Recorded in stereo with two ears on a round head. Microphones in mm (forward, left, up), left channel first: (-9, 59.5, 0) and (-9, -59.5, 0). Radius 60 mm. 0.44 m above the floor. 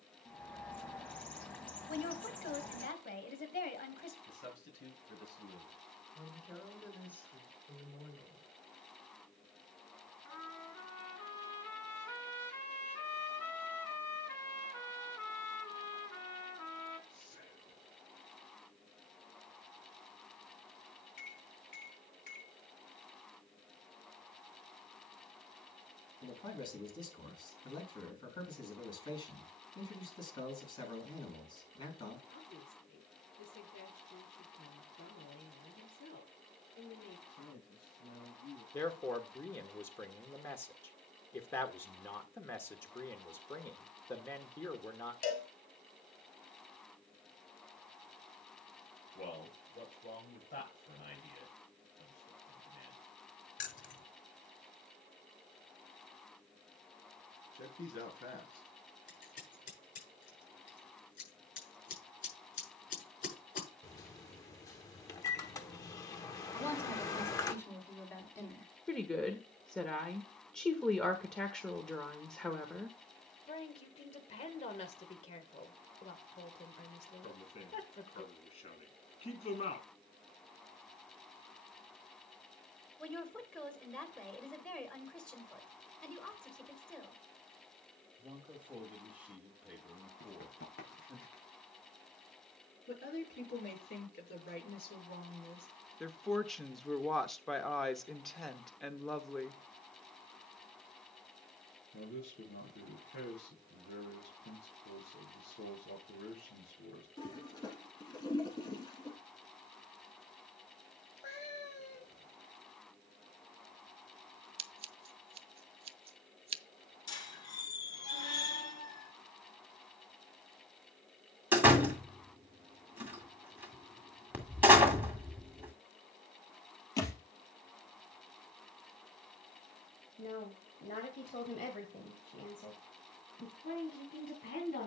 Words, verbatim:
When your foot goes in that way, it is a very unchrist- Substitute for the swoon. Unbounded in sleep in the morning. In the progress of his discourse, the lecturer, for purposes of illustration, introduced the skulls of several animals, marked off. Obviously, the suggestion should come from Layman himself, in the nature. Scientists now view it. Therefore, Brian was bringing the message. If that was not the message Brian was bringing, the men here were not. Well, what's wrong with that for an idea? Unschlichting demanded. Check these out fast. I want to have a consultation with you about dinner. Pretty good, said I. Chiefly architectural drawings, however. Frank, you can depend on us to be careful, Bluff told him earnestly. From within, the colonel was shouting, keep them out! When your foot goes in that way, it is a very unchristian foot, and you ought to keep it still. Wonka folded his sheet of paper in four. What other people may think of the rightness or wrongness, their fortunes were watched by eyes intent and lovely. Now this would not be the case if the various principles of the soul's operations were. No, not if you told him everything, she answered. And Frank, you can depend on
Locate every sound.
0.2 s a bird: 15° left (ahead or behind), 1.6 m
1.9 s a woman speaking: 70° left (ahead or behind), 2.0 m
4.3 s a man speaking: 70° left (ahead or behind), 5.5 m
6.2 s a woman speaking: 15° left (ahead or behind), 4 m
10.2 s a trumpet: 20° left (ahead or behind), 3.5 m
17.1 s whispering: 70° left (ahead or behind), 4 m
21.2 s a microwave: 65° left (ahead or behind), 2.5 m
26.2 s a man speaking: 35° left (ahead or behind), 5 m
32.3 s a woman speaking: 80° left, 7 m
37.3 s a man speaking: 75° left (ahead or behind), 5 m
38.7 s a man speaking: 15° left (ahead or behind), 1.3 m
45.2 s a cowbell: 70° left (ahead or behind), 2.5 m
49.1 s a man speaking: 60° left (ahead or behind), 7 m
53.6 s keys jangling: 60° left (ahead or behind), 1.0 m
57.5 s a man speaking: 70° left (ahead or behind), 5.5 m
59.1 s scissors: 65° left (ahead or behind), 6.5 m
63.8 s a microwave: 25° left (ahead or behind), 1.1 m
66.5 s a woman speaking: 20° left (ahead or behind), 4 m
68.9 s a woman speaking: 5° left (ahead or behind), 1.2 m
73.5 s a woman speaking: 50° left (ahead or behind), 1.7 m
77.2 s a man speaking: 50° left (ahead or behind), 4 m
83.0 s a woman speaking: 5° left (ahead or behind), 2 m
88.2 s a man speaking: 10° right (ahead or behind), 2.0 m
90.2 s running footsteps: 85° left, 5 m
92.9 s a woman speaking: 75° left (ahead or behind), 7.5 m
96.0 s a woman speaking: centre (ahead or behind), 0.8 m
101.9 s a man speaking: 80° left, 7 m
107.2 s a toilet flushing: 35° left (ahead or behind), 3 m
111.2 s a cat meowing: 50° left (ahead or behind), 3 m
114.6 s scissors: 45° right (ahead or behind), 0.7 m
117.1 s a squeak: 30° left (ahead or behind), 1.9 m
121.5 s a door slam: 15° right (ahead or behind), 2 m
127.0 s a thud: 25° left (ahead or behind), 2.5 m
130.2 s a woman speaking: 55° left (ahead or behind), 2 m
133.6 s a woman speaking: 75° left (ahead or behind), 3.5 m